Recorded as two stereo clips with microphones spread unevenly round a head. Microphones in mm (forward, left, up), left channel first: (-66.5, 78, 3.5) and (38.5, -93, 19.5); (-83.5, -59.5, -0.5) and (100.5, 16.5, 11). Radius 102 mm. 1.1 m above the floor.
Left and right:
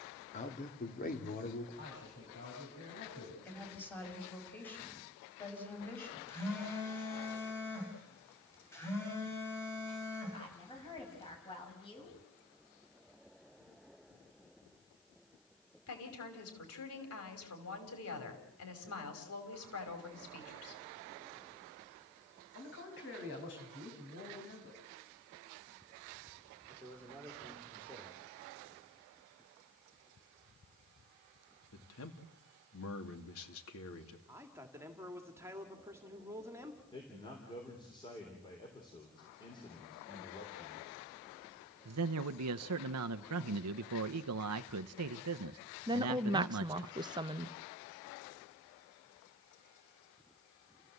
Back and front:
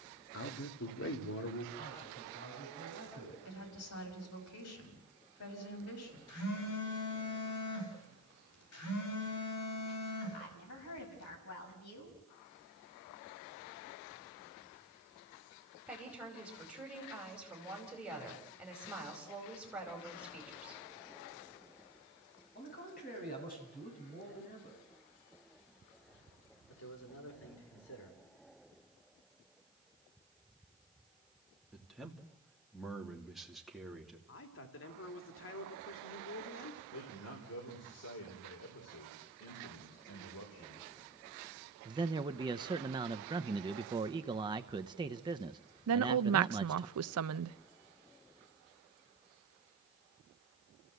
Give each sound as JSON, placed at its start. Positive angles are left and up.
{"t": 0.3, "sound": "a man speaking", "azimuth_deg": 175, "distance_m": 2.5}
{"t": 1.8, "sound": "a man speaking", "azimuth_deg": 155, "distance_m": 8.0}
{"t": 3.5, "sound": "a woman speaking", "azimuth_deg": -155, "distance_m": 5.5}
{"t": 6.3, "sound": "a phone buzzing", "azimuth_deg": -160, "distance_m": 6.5}
{"t": 10.3, "sound": "a woman speaking", "azimuth_deg": -170, "distance_m": 7.5}
{"t": 15.9, "sound": "a woman speaking", "azimuth_deg": 105, "distance_m": 5.5}
{"t": 22.6, "sound": "a man speaking", "azimuth_deg": 150, "distance_m": 8.5}
{"t": 26.7, "sound": "a man speaking", "azimuth_deg": -155, "distance_m": 4.5}
{"t": 31.7, "sound": "a man speaking", "azimuth_deg": 110, "distance_m": 2.5}
{"t": 34.3, "sound": "a man speaking", "azimuth_deg": -135, "distance_m": 2.5}
{"t": 36.9, "sound": "a man speaking", "azimuth_deg": -170, "distance_m": 4.0}
{"t": 41.9, "sound": "a man speaking", "azimuth_deg": -50, "distance_m": 0.6}
{"t": 45.9, "sound": "a woman speaking", "azimuth_deg": 15, "distance_m": 0.6}